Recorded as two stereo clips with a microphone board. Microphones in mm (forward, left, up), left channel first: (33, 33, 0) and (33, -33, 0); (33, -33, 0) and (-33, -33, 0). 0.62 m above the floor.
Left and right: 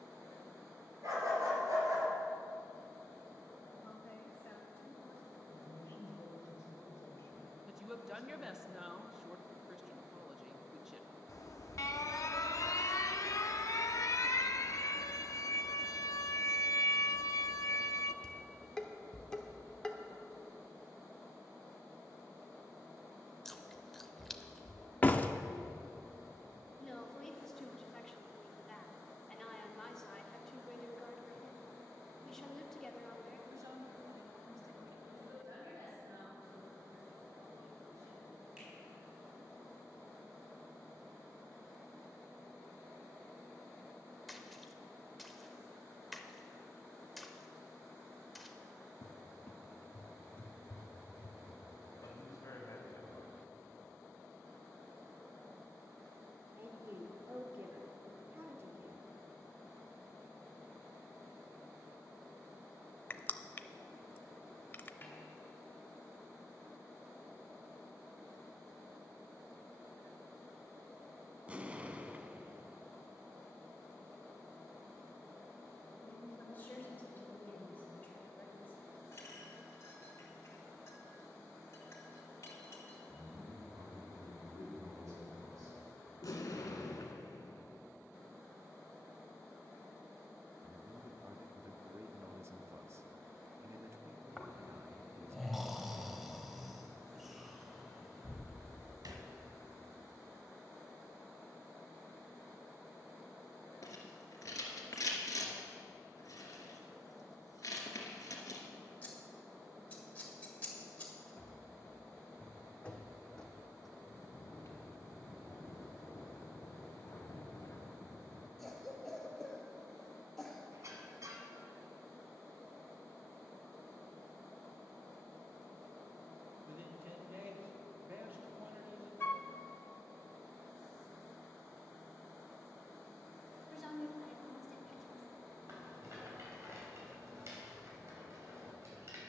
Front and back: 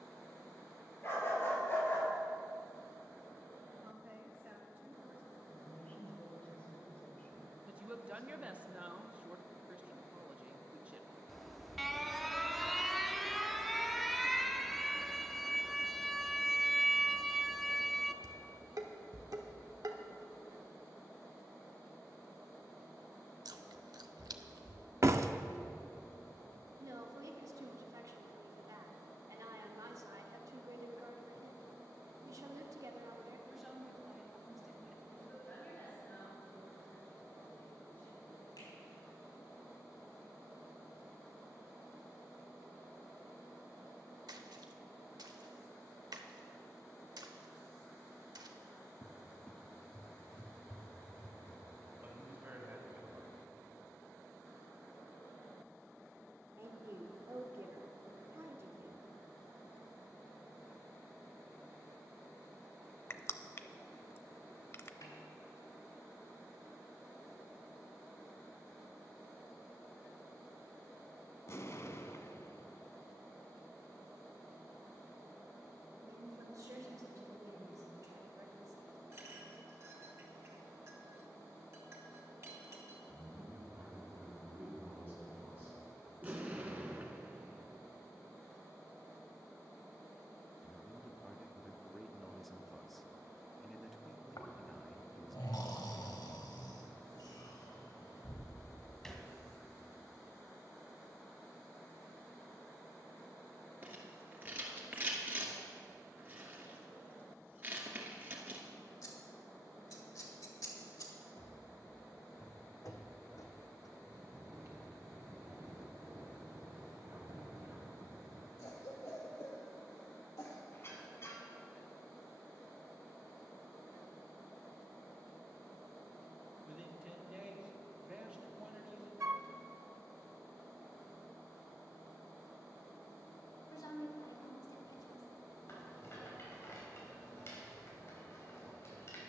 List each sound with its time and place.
1.0 s a dog barking: 55° right, 4 m; by 2.1 s 60° right, 3.5 m
3.8 s a woman speaking: 135° left, 0.9 m
5.5 s a woman speaking: 65° left, 2 m
7.7 s a woman speaking: 160° right, 0.6 m
11.3 s an alarm: 90° left, 0.5 m
18.2 s dishes clattering: 170° left, 1.0 m
23.4 s chewing: 175° left, 0.7 m
25.0 s a door slam: 150° left, 0.5 m
26.8 s a woman speaking: 170° left, 1.2 m
33.5 s a woman speaking: 95° right, 1.8 m
35.1 s a woman speaking: 65° right, 4 m
38.6 s a finger snap: 10° right, 4.5 m
44.3 s a splash: straight behind, 0.8 m
49.0 s a cupboard door: 55° left, 0.8 m
52.0 s a man speaking: 125° left, 2 m
56.6 s a woman speaking: 135° right, 1.4 m
63.1 s crushing: 35° left, 0.5 m
65.0 s a snare drum: 30° left, 2.5 m
71.5 s an explosion: 25° right, 0.7 m
76.0 s a woman speaking: 150° left, 2.5 m
79.1 s a clink: 135° left, 2 m
83.1 s a man speaking: 120° right, 5 m
86.2 s an explosion: 115° left, 1.4 m
90.6 s a man speaking: 90° right, 0.7 m
94.4 s snoring: 5° right, 1.1 m
99.0 s a thud: 85° right, 1.4 m
103.8 s a rattle: 125° left, 2 m
109.0 s scissors: 25° left, 2.0 m
111.4 s running footsteps: 30° left, 2.5 m; by 113.9 s straight ahead, 1.2 m
114.0 s snoring: 135° left, 1.7 m
118.6 s a cough: 5° left, 0.9 m
120.7 s a squeak: 50° right, 2.0 m
126.7 s a man speaking: 120° right, 1.3 m
129.2 s a flute: 140° left, 0.7 m
133.7 s a woman speaking: straight ahead, 2 m
135.7 s a rattle: 45° right, 3.5 m